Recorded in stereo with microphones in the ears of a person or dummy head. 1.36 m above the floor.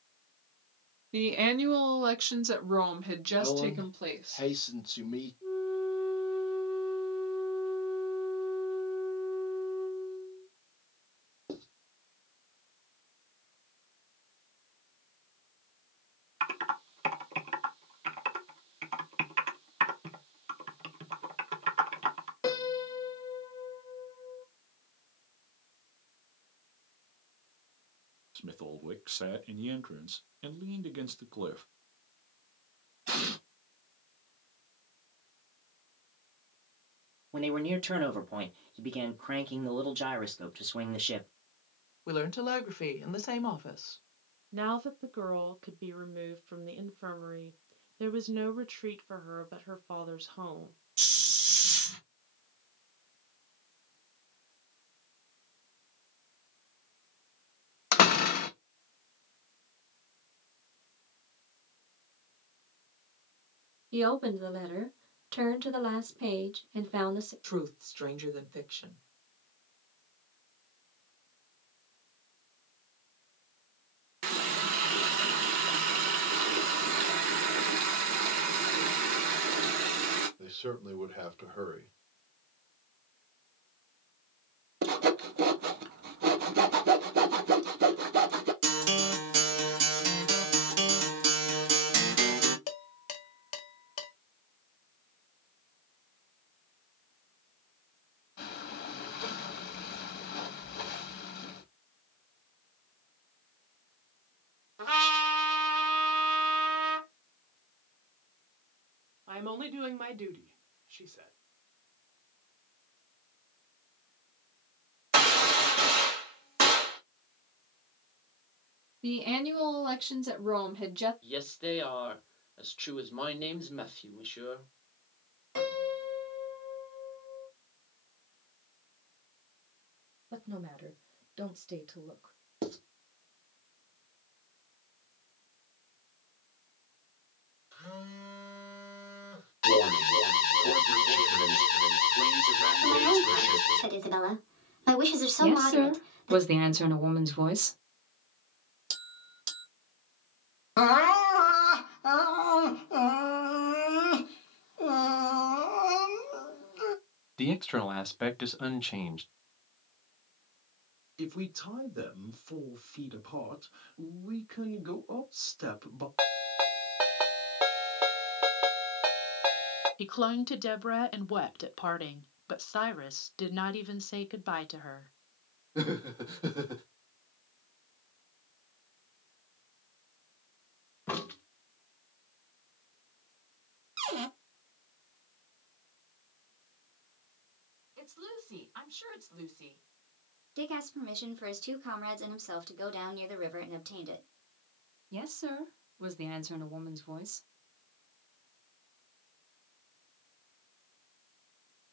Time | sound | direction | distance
1.1 | a woman speaking | 30° right (ahead or behind) | 0.7 m
3.4 | a man speaking | 15° left (ahead or behind) | 1.3 m
5.4 | a flute | 5° right (ahead or behind) | 0.5 m
11.5 | writing | 10° right (ahead or behind) | 0.7 m
16.4 | typing on a keyboard | 40° right (ahead or behind) | 0.8 m
22.4 | a piano | 15° left (ahead or behind) | 0.6 m
28.4 | a man speaking | 75° right (ahead or behind) | 0.6 m
33.1 | an explosion | 55° right (ahead or behind) | 2 m
37.3 | a man speaking | 35° right (ahead or behind) | 0.6 m
42.1 | a woman speaking | 55° left (ahead or behind) | 0.7 m
44.5 | a woman speaking | 80° right | 0.5 m
51.0 | a hiss | 60° right (ahead or behind) | 1.2 m
57.9 | a door slam | 55° left (ahead or behind) | 0.5 m
63.9 | a woman speaking | 70° right (ahead or behind) | 1.3 m
67.4 | a woman speaking | 85° right | 2 m
74.2 | a running tap | 45° right (ahead or behind) | 0.5 m
80.4 | a man speaking | 40° right (ahead or behind) | 1.6 m
84.8 | sawing | 45° right (ahead or behind) | 0.5 m
88.6 | a guitar | 60° right (ahead or behind) | 0.9 m
92.7 | dishes clattering | 45° left (ahead or behind) | 0.8 m
98.4 | breathing | 50° left (ahead or behind) | 1.1 m
104.8 | a trumpet | 75° right (ahead or behind) | 1.4 m
109.3 | a woman speaking | 35° right (ahead or behind) | 0.9 m
115.1 | a gunshot | 45° right (ahead or behind) | 1.6 m
119.0 | a woman speaking | 40° right (ahead or behind) | 1.1 m
121.2 | a woman speaking | centre (ahead or behind) | 1.4 m
125.5 | a piano | 55° right (ahead or behind) | 1.5 m
130.3 | a woman speaking | 45° right (ahead or behind) | 1.0 m
132.6 | writing | 50° right (ahead or behind) | 0.7 m
137.7 | a phone buzzing | 5° right (ahead or behind) | 0.8 m
139.6 | an alarm | 40° left (ahead or behind) | 1.0 m
142.8 | a woman speaking | 80° right | 2.5 m
145.4 | a woman speaking | 60° right (ahead or behind) | 1.5 m
148.9 | a bell | 70° right (ahead or behind) | 1.3 m
150.8 | crying | 55° left (ahead or behind) | 0.8 m
157.4 | a man speaking | 10° left (ahead or behind) | 0.8 m
161.2 | a man speaking | 65° right (ahead or behind) | 1.8 m
166.2 | a ringtone | 5° right (ahead or behind) | 0.6 m
170.0 | a woman speaking | 70° left (ahead or behind) | 0.7 m
175.8 | laughter | 25° right (ahead or behind) | 1.2 m
181.1 | a crack | 15° left (ahead or behind) | 0.6 m
184.0 | a cupboard door | 40° right (ahead or behind) | 0.7 m
188.0 | a woman speaking | 80° right | 2 m
190.6 | a woman speaking | 80° right | 1.6 m
195.1 | a woman speaking | 80° right | 1.2 m